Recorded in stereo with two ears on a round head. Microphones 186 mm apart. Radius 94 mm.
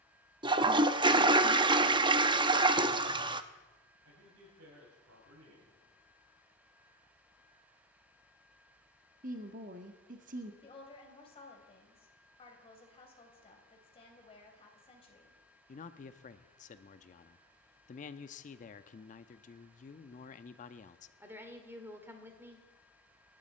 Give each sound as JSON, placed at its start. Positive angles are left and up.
{"t": 0.4, "sound": "a toilet flushing", "side_deg": -25, "distance_m": 0.7}
{"t": 4.0, "sound": "a man speaking", "side_deg": -80, "distance_m": 5.5}
{"t": 9.2, "sound": "a woman speaking", "side_deg": -40, "distance_m": 1.2}
{"t": 10.6, "sound": "a woman speaking", "side_deg": 30, "distance_m": 3.5}
{"t": 15.7, "sound": "a man speaking", "side_deg": 35, "distance_m": 0.7}
{"t": 21.2, "sound": "a woman speaking", "side_deg": -10, "distance_m": 2.0}